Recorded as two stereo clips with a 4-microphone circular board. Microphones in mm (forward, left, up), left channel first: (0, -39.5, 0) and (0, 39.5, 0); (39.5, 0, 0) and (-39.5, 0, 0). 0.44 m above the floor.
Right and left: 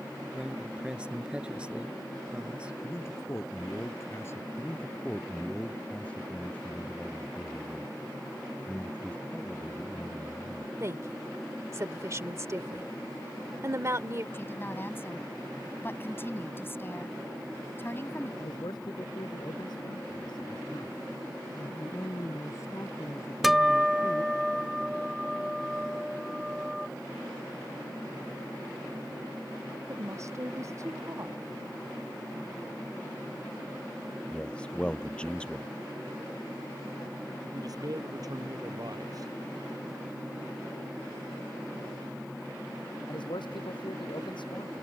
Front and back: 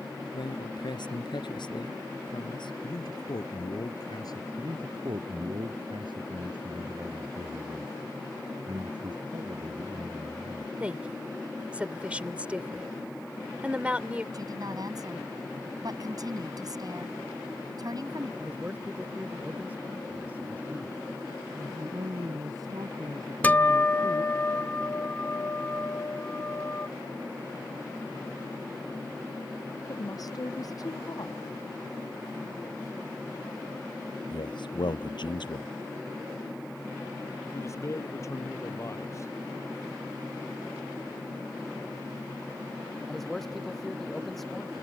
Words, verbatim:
When pressed impetuously, Thomas begin to quote in the old classic, begin to quote in the old classic Thank you, said the fisherman stiffly. And the mountaineer... He did not answer, but continued to stare. Turning from him... The word people through the open The mustard was too hot. Yes, well, the Jews were. These did return to their bodies. As worse people through the open space.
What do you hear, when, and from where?
0.3 s a man speaking: 15° left
2.8 s a man speaking: 30° right
4.6 s a man speaking: 165° right
10.8 s a woman speaking: 115° left
14.3 s a woman speaking: 150° right
18.4 s a man speaking: 110° right
21.5 s a woman speaking: 140° right
23.4 s a guitar: straight ahead
29.9 s a woman speaking: 40° left
34.3 s a man speaking: 15° right
37.5 s a man speaking: 55° left
43.1 s a man speaking: 85° right